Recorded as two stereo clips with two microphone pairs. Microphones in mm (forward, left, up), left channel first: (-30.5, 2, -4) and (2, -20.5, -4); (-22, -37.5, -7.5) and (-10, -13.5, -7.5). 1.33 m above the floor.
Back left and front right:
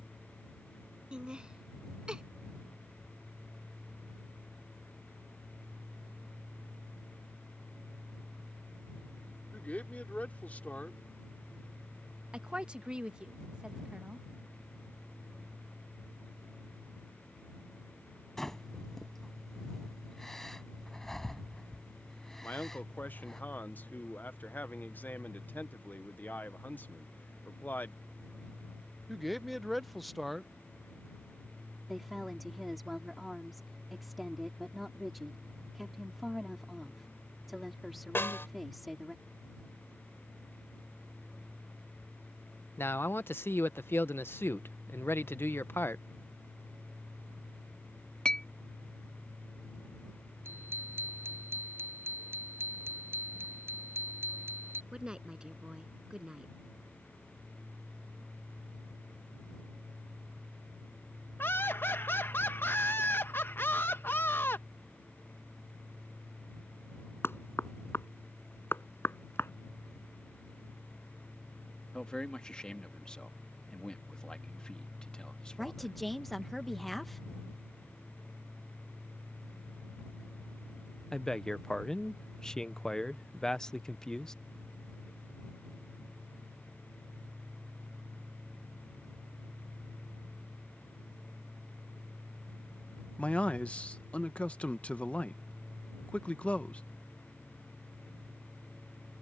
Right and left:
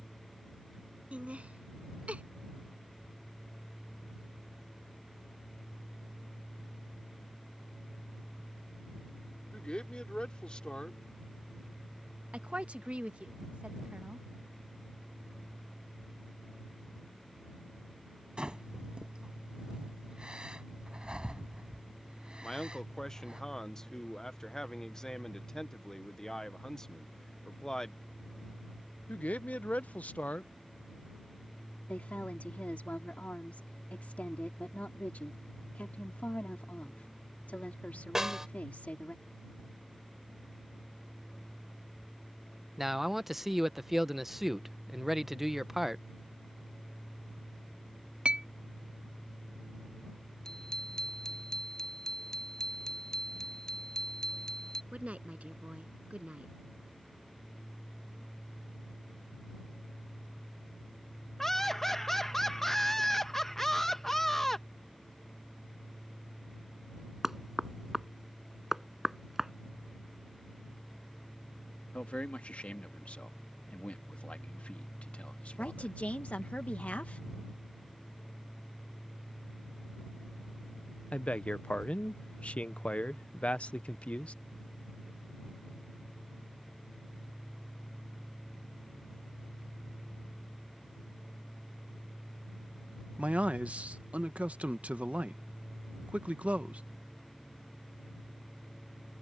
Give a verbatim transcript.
いいね。You gave me a dreadful start. I quite agree with you, said the Colonel. My uncle questioned Hans, who, after having examined attentively with the eye of a huntsman, replied, You gave me a dreadful start. They fell into his while her arms, extended but not rigid, kept him far enough off to let her surrendered face say the rest. Now, I want to see you at the field in a suit and ready to do your part. Good night, my dear boy. Good night. Felt very much ashamed of himself and went with lagging feet to tell his father. Write to James on her behalf? I beg your pardon, she inquired, vastly confused. My eyes, unaccustomed to the light, quickly closed.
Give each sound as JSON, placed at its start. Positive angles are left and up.
{"t": 1.1, "sound": "laughter", "azimuth_deg": 35}
{"t": 9.5, "sound": "a man speaking", "azimuth_deg": -165}
{"t": 12.3, "sound": "a woman speaking", "azimuth_deg": 30}
{"t": 18.4, "sound": "breathing", "azimuth_deg": 75}
{"t": 22.4, "sound": "a man speaking", "azimuth_deg": 180}
{"t": 29.1, "sound": "a man speaking", "azimuth_deg": -125}
{"t": 31.9, "sound": "a woman speaking", "azimuth_deg": -125}
{"t": 38.1, "sound": "a snare drum", "azimuth_deg": 135}
{"t": 42.8, "sound": "a man speaking", "azimuth_deg": 145}
{"t": 48.2, "sound": "a clink", "azimuth_deg": 85}
{"t": 50.5, "sound": "a bicycle bell", "azimuth_deg": -50}
{"t": 54.9, "sound": "a woman speaking", "azimuth_deg": 35}
{"t": 61.4, "sound": "laughter", "azimuth_deg": 170}
{"t": 67.2, "sound": "knocking", "azimuth_deg": 140}
{"t": 71.9, "sound": "a man speaking", "azimuth_deg": -145}
{"t": 75.6, "sound": "a woman speaking", "azimuth_deg": -130}
{"t": 81.1, "sound": "a man speaking", "azimuth_deg": -140}
{"t": 93.2, "sound": "a man speaking", "azimuth_deg": 90}